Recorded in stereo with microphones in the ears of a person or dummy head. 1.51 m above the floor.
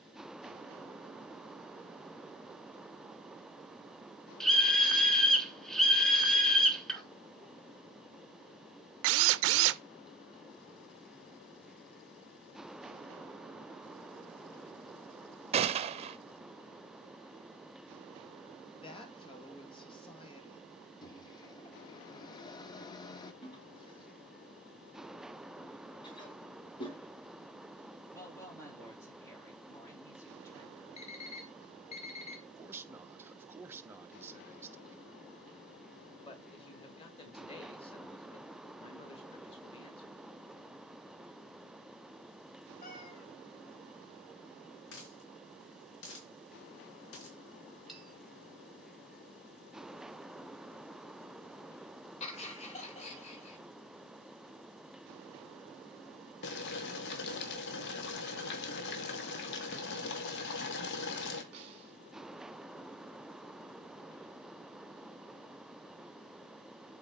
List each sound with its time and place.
4.4 s a scream: centre (ahead or behind), 1.6 m
9.0 s a drill: 70° right (ahead or behind), 0.5 m
15.5 s a gunshot: 25° right (ahead or behind), 0.5 m
18.7 s a woman speaking: 25° left (ahead or behind), 2.5 m
21.0 s a microwave: 20° left (ahead or behind), 0.7 m
23.4 s a toilet flushing: 25° left (ahead or behind), 2 m
28.1 s a woman speaking: 15° left (ahead or behind), 3.5 m
31.0 s an alarm clock: 35° left (ahead or behind), 1.9 m
32.5 s a man speaking: 15° right (ahead or behind), 0.8 m
36.2 s a man speaking: 30° left (ahead or behind), 1.9 m
42.8 s a cat meowing: 45° left (ahead or behind), 1.7 m
44.9 s a dropped coin: 65° left (ahead or behind), 3.5 m
47.9 s a bell: centre (ahead or behind), 2.5 m
52.2 s laughter: 35° left (ahead or behind), 3 m
56.4 s boiling: 60° left (ahead or behind), 1.9 m
61.5 s a snare drum: 35° right (ahead or behind), 3 m